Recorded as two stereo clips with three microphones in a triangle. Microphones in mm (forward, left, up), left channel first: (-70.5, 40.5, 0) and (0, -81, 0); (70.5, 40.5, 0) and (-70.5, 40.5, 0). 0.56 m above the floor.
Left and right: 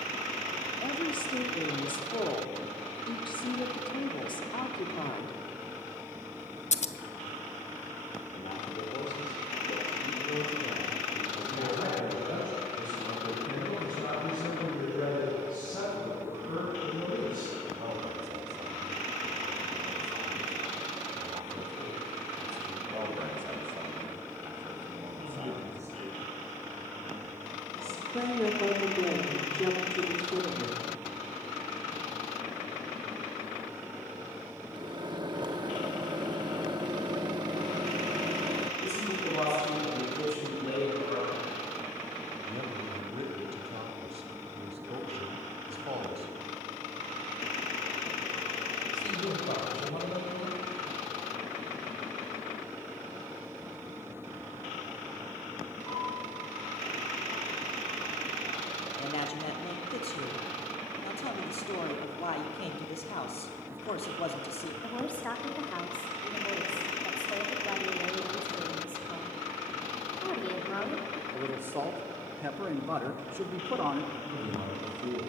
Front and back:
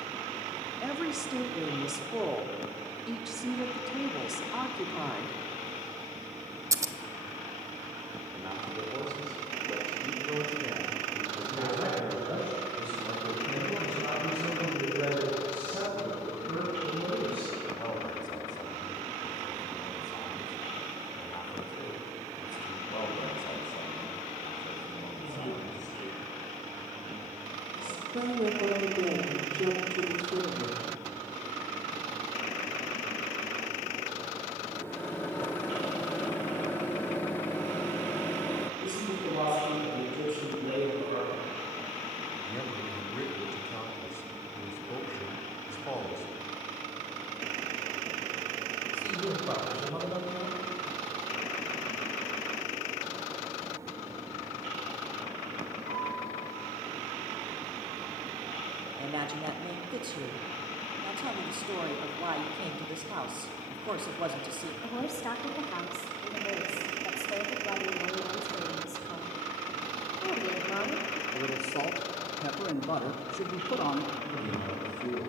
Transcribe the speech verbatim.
Every stateroom is full, each seat at the tables occupied. Spring up on the bed and jump to the foot of it. This is the philosophy of the Egyptian lay of prayer. The emperor had written it to Thomas, whose culture is false. See your father, what about you? Imagine that name fits you. Now tell me the story of why you came to this house. Of course, it wasn't to see. The horse stopped at the house in the woods that stole the bloody lady on his home. What do you want? A little salt, pepper, and butter should be put on it. You know, the food.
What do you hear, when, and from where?
0.8 s a woman speaking: 95° left, 1.0 m
6.7 s scissors: 115° left, 0.6 m
8.3 s a man speaking: 120° left, 1.7 m
11.3 s a man speaking: 130° left, 5.5 m
17.8 s a man speaking: 50° right, 1.9 m
22.9 s a man speaking: 15° left, 2.5 m
25.2 s a man speaking: 20° right, 6 m
27.8 s a woman speaking: 160° right, 1.2 m
34.7 s a microwave: 60° right, 0.6 m
38.8 s a man speaking: 155° left, 6.5 m
42.4 s a man speaking: 65° right, 1.6 m
48.9 s a woman speaking: 105° left, 2.5 m
55.9 s a piano: 175° left, 4.5 m
59.0 s a man speaking: 135° left, 0.9 m
64.8 s a woman speaking: 45° left, 1.0 m
71.3 s a man speaking: 10° left, 1.0 m
74.3 s a man speaking: 5° right, 3.5 m